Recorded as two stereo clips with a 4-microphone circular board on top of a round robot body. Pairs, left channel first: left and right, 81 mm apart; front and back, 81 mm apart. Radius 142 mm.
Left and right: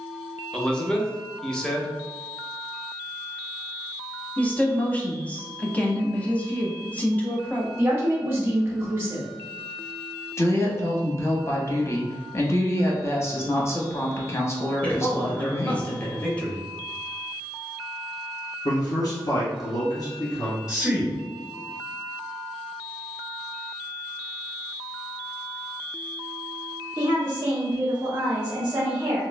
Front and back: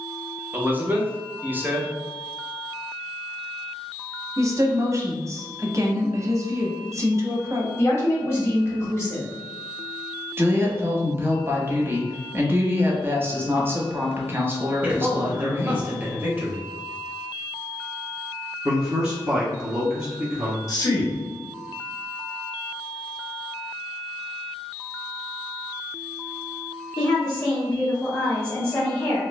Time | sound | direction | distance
0.5 | a man speaking | 160° left | 0.8 m
4.4 | a woman speaking | 155° left | 0.9 m
7.8 | a woman speaking | 40° right | 1.3 m
10.4 | a woman speaking | 130° left | 1.0 m
14.8 | a man speaking | 145° left | 1.1 m
18.6 | a man speaking | 105° left | 1.8 m
20.7 | a man speaking | 10° right | 1.6 m
27.0 | a woman speaking | 45° right | 1.0 m